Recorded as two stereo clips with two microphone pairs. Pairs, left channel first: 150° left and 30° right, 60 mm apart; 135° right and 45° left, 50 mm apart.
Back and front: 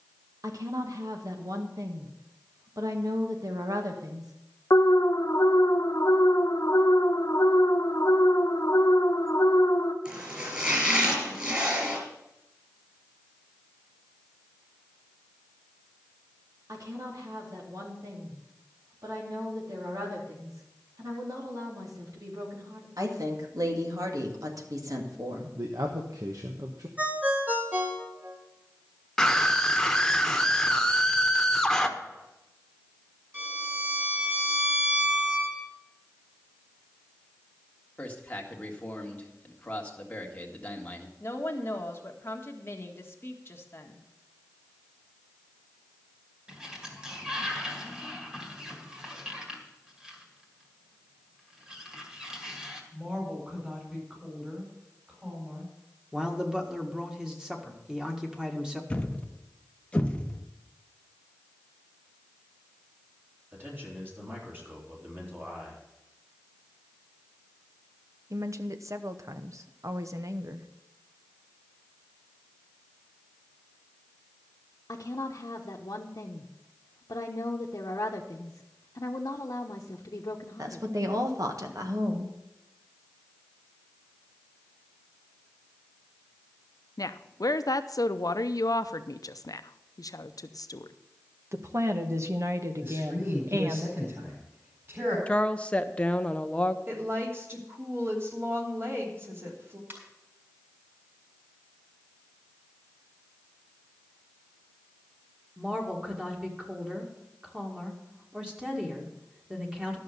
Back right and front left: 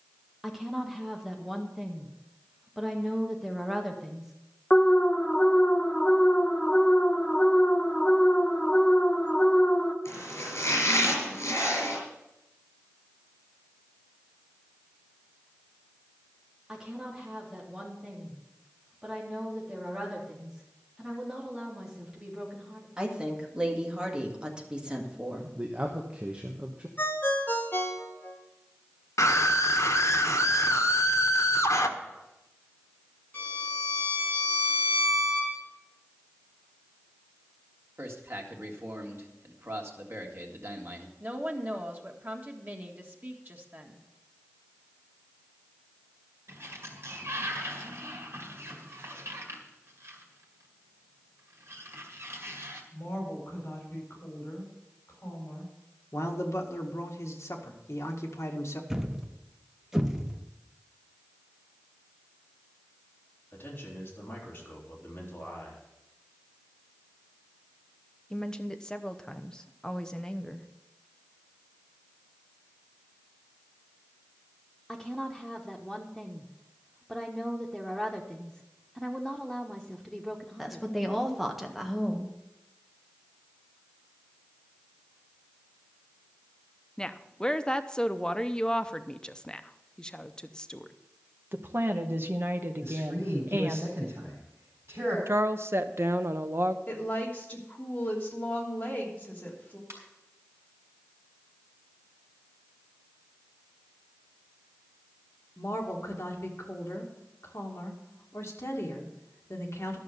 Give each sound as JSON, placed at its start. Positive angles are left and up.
{"t": 0.4, "sound": "a woman speaking", "azimuth_deg": -40, "distance_m": 1.2}
{"t": 4.7, "sound": "an alarm", "azimuth_deg": 160, "distance_m": 0.7}
{"t": 10.1, "sound": "chopping", "azimuth_deg": -105, "distance_m": 5.5}
{"t": 16.7, "sound": "a woman speaking", "azimuth_deg": -30, "distance_m": 3.5}
{"t": 23.0, "sound": "a woman speaking", "azimuth_deg": -25, "distance_m": 2.0}
{"t": 25.6, "sound": "a man speaking", "azimuth_deg": -20, "distance_m": 1.0}
{"t": 27.0, "sound": "a ringtone", "azimuth_deg": -95, "distance_m": 1.9}
{"t": 29.2, "sound": "a scream", "azimuth_deg": -130, "distance_m": 1.2}
{"t": 33.3, "sound": "a violin", "azimuth_deg": -80, "distance_m": 6.0}
{"t": 38.0, "sound": "a man speaking", "azimuth_deg": 80, "distance_m": 1.7}
{"t": 41.2, "sound": "a woman speaking", "azimuth_deg": 95, "distance_m": 1.5}
{"t": 46.5, "sound": "a sliding door", "azimuth_deg": 40, "distance_m": 2.0}
{"t": 52.9, "sound": "a woman speaking", "azimuth_deg": -100, "distance_m": 5.5}
{"t": 56.1, "sound": "a man speaking", "azimuth_deg": -110, "distance_m": 1.7}
{"t": 58.9, "sound": "a thud", "azimuth_deg": 110, "distance_m": 0.8}
{"t": 63.5, "sound": "a man speaking", "azimuth_deg": -90, "distance_m": 3.5}
{"t": 68.3, "sound": "a woman speaking", "azimuth_deg": -60, "distance_m": 0.8}
{"t": 74.9, "sound": "a woman speaking", "azimuth_deg": 130, "distance_m": 1.0}
{"t": 80.6, "sound": "a woman speaking", "azimuth_deg": -45, "distance_m": 1.5}
{"t": 87.0, "sound": "a woman speaking", "azimuth_deg": 150, "distance_m": 0.6}
{"t": 91.5, "sound": "a woman speaking", "azimuth_deg": 0, "distance_m": 1.1}
{"t": 92.8, "sound": "a man speaking", "azimuth_deg": 20, "distance_m": 4.0}
{"t": 95.3, "sound": "a woman speaking", "azimuth_deg": 75, "distance_m": 0.8}
{"t": 96.9, "sound": "a woman speaking", "azimuth_deg": -80, "distance_m": 3.0}
{"t": 99.9, "sound": "a ringtone", "azimuth_deg": 15, "distance_m": 4.5}
{"t": 105.6, "sound": "a woman speaking", "azimuth_deg": -105, "distance_m": 2.0}